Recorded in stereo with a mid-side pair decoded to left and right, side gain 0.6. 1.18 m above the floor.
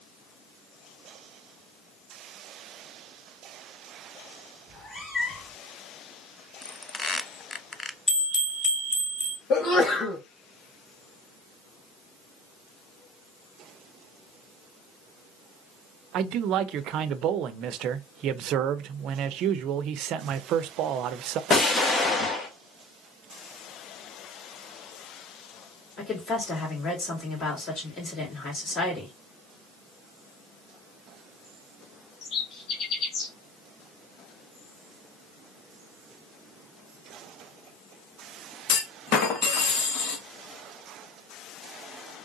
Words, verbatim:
I do like your kind of bowling, mister, he observed, when as usual he sent my first ball out of sight. I confess to having read something about such an incident in high society.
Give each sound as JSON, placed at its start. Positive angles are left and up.
{"t": 4.7, "sound": "a cat meowing", "azimuth_deg": 30, "distance_m": 3.0}
{"t": 6.6, "sound": "a squeak", "azimuth_deg": 20, "distance_m": 0.6}
{"t": 8.1, "sound": "a bell", "azimuth_deg": 10, "distance_m": 2.0}
{"t": 9.5, "sound": "a sneeze", "azimuth_deg": 55, "distance_m": 1.9}
{"t": 16.1, "sound": "a man speaking", "azimuth_deg": -60, "distance_m": 0.6}
{"t": 21.5, "sound": "an explosion", "azimuth_deg": 35, "distance_m": 1.7}
{"t": 26.0, "sound": "a woman speaking", "azimuth_deg": 35, "distance_m": 3.0}
{"t": 32.2, "sound": "a bird", "azimuth_deg": 45, "distance_m": 1.1}
{"t": 38.7, "sound": "a clunk", "azimuth_deg": 65, "distance_m": 1.4}